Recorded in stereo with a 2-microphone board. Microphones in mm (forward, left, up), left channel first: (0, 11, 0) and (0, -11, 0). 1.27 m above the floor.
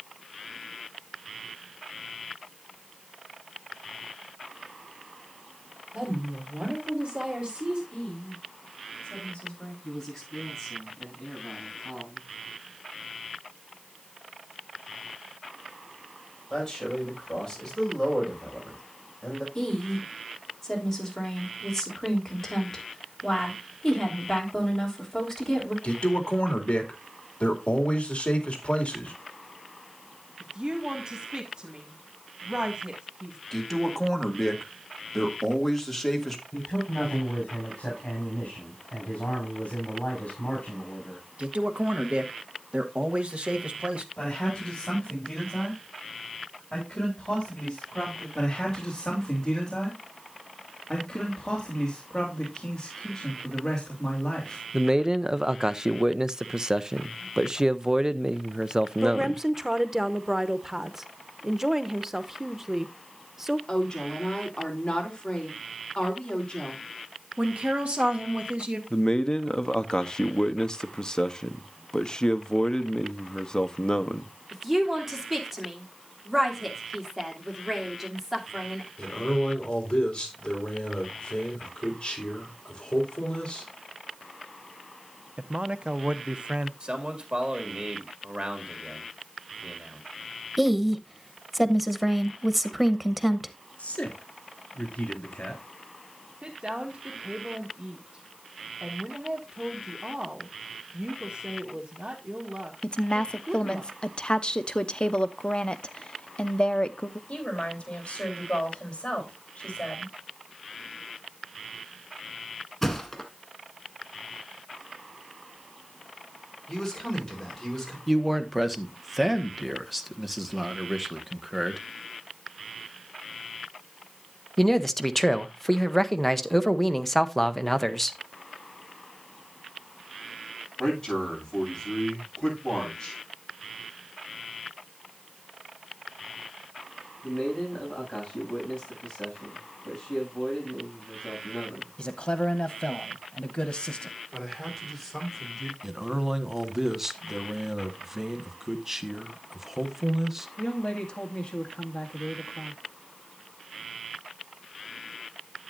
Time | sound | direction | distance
5.9 | a woman speaking | 55° right (ahead or behind) | 4 m
7.9 | a woman speaking | 35° left (ahead or behind) | 6 m
9.8 | a man speaking | 15° left (ahead or behind) | 8 m
16.5 | a man speaking | 25° left (ahead or behind) | 5.5 m
19.6 | a woman speaking | 20° left (ahead or behind) | 3.5 m
25.8 | a man speaking | 60° left (ahead or behind) | 2.5 m
30.4 | a woman speaking | 40° right (ahead or behind) | 1.7 m
33.5 | a man speaking | 10° left (ahead or behind) | 2 m
36.5 | a man speaking | 60° left (ahead or behind) | 4.5 m
41.4 | a man speaking | 60° right (ahead or behind) | 1.3 m
44.2 | a man speaking | 35° left (ahead or behind) | 6.5 m
48.4 | a man speaking | 25° left (ahead or behind) | 3 m
54.7 | a man speaking | 25° right (ahead or behind) | 0.5 m
59.0 | a woman speaking | 15° right (ahead or behind) | 0.7 m
63.7 | a woman speaking | 35° left (ahead or behind) | 3 m
67.4 | a woman speaking | 75° right (ahead or behind) | 1.7 m
68.9 | a man speaking | 35° left (ahead or behind) | 0.7 m
74.5 | a woman speaking | 10° right (ahead or behind) | 2.5 m
79.0 | a man speaking | 40° left (ahead or behind) | 4 m
85.4 | a man speaking | 50° right (ahead or behind) | 0.7 m
86.8 | a man speaking | 55° right (ahead or behind) | 2 m
90.6 | a woman speaking | 10° right (ahead or behind) | 0.8 m
93.8 | a man speaking | 70° left (ahead or behind) | 3 m
96.4 | a woman speaking | 60° right (ahead or behind) | 1.5 m
102.8 | a woman speaking | 50° left (ahead or behind) | 0.7 m
107.3 | a woman speaking | 60° left (ahead or behind) | 3 m
112.8 | a thud | 10° left (ahead or behind) | 1.6 m
116.7 | a man speaking | 15° left (ahead or behind) | 5 m
118.1 | a man speaking | centre (ahead or behind) | 1.1 m
124.6 | a man speaking | 10° left (ahead or behind) | 0.8 m
130.8 | a man speaking | 20° left (ahead or behind) | 9 m
137.2 | a man speaking | 25° left (ahead or behind) | 7 m
142.0 | a man speaking | 55° left (ahead or behind) | 0.8 m
144.3 | a man speaking | centre (ahead or behind) | 3.5 m
145.8 | a man speaking | 15° right (ahead or behind) | 1.1 m
150.6 | a woman speaking | 40° left (ahead or behind) | 1.9 m